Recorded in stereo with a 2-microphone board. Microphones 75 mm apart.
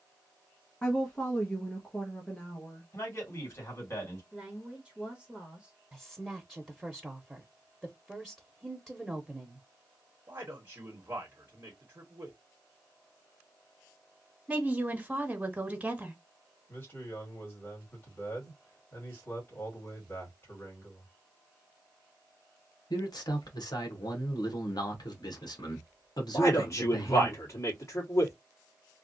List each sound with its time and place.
0.8 s a woman speaking: 10° left (ahead or behind), 0.9 m
2.9 s a man speaking: 35° left (ahead or behind), 2.5 m
4.3 s a woman speaking: 10° right (ahead or behind), 1.3 m
5.9 s a woman speaking: 15° right (ahead or behind), 0.7 m
10.3 s a man speaking: 35° right (ahead or behind), 1.3 m
14.5 s a woman speaking: 20° right (ahead or behind), 0.9 m
16.7 s a man speaking: 30° left (ahead or behind), 2 m
22.9 s a man speaking: 65° left (ahead or behind), 1.3 m
26.3 s a man speaking: 40° left (ahead or behind), 2.0 m